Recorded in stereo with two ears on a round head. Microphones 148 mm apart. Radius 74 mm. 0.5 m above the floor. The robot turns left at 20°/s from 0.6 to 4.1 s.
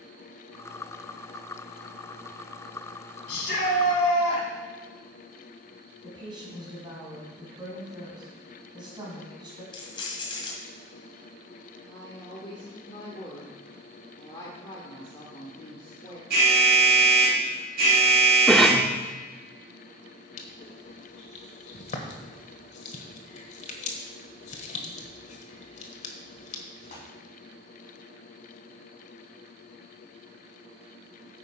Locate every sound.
3.3 s a shout: 50° left (ahead or behind), 2 m; by 4.5 s 35° left (ahead or behind), 2 m
6.0 s a woman speaking: 25° right (ahead or behind), 3.5 m
9.7 s keys jangling: 30° left (ahead or behind), 2.5 m
11.8 s a woman speaking: 25° left (ahead or behind), 1.3 m
16.3 s an alarm: 60° right (ahead or behind), 5 m
18.5 s a cough: centre (ahead or behind), 0.8 m
20.4 s crushing: 40° left (ahead or behind), 1.3 m
26.8 s tearing paper: 45° left (ahead or behind), 4.5 m